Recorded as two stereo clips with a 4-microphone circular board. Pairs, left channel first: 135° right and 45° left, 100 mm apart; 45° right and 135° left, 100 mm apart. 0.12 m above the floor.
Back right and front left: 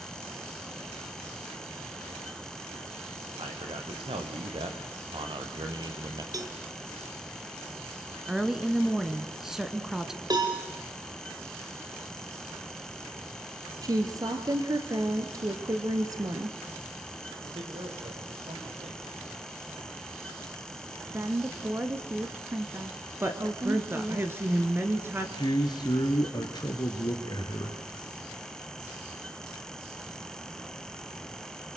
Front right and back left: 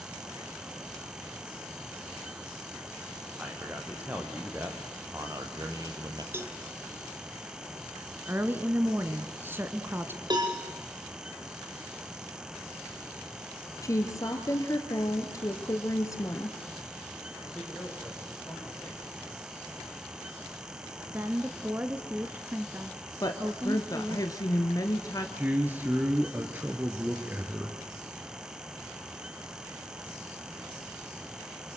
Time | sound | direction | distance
3.4 | a man speaking | 60° left | 5 m
6.3 | a cowbell | 80° left | 1.6 m
8.3 | a woman speaking | 125° left | 1.4 m
10.3 | a cowbell | 95° left | 3.5 m
13.8 | a woman speaking | 5° left | 2 m
17.4 | a man speaking | 35° left | 6.5 m
21.1 | a woman speaking | 90° left | 1.2 m
23.2 | a woman speaking | 10° right | 2 m
25.4 | a man speaking | 155° right | 2 m